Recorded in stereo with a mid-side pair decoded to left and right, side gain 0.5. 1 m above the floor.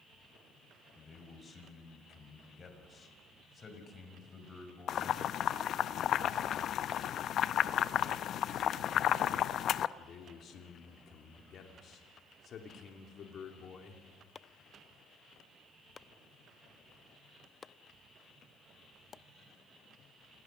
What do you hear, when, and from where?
0.9 s a man speaking: 35° left, 5 m
4.9 s boiling: 60° left, 0.7 m
10.0 s a man speaking: 55° left, 3 m
14.3 s chopping: 30° left, 0.7 m